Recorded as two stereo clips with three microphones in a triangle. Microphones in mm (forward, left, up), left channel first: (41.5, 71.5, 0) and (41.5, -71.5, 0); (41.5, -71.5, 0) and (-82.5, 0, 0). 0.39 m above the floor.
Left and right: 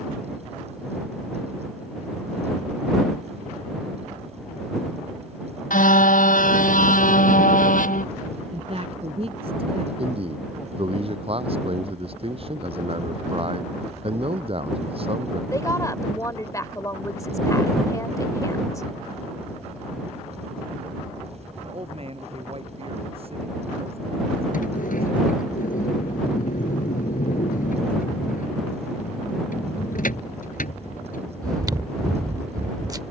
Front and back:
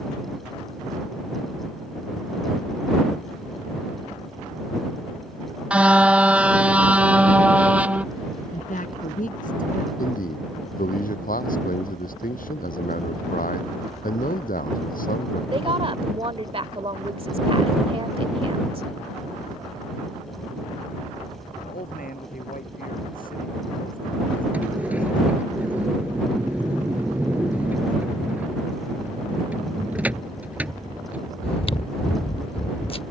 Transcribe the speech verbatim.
In fact, the weeks slipped. Indeed, the leisure class claims a distinction as a matter of pride, and no doubt with some They got up and wandered back along Wiggs's path, hand in hand. An old man with a white beard was sitting in the most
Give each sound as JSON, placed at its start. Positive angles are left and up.
{"t": 5.7, "sound": "a car horn", "azimuth_deg": 70}
{"t": 8.5, "sound": "a woman speaking", "azimuth_deg": -45}
{"t": 10.0, "sound": "a man speaking", "azimuth_deg": -40}
{"t": 15.5, "sound": "a woman speaking", "azimuth_deg": 140}
{"t": 21.6, "sound": "a man speaking", "azimuth_deg": -45}
{"t": 24.5, "sound": "a sliding door", "azimuth_deg": 70}
{"t": 31.4, "sound": "chewing", "azimuth_deg": -40}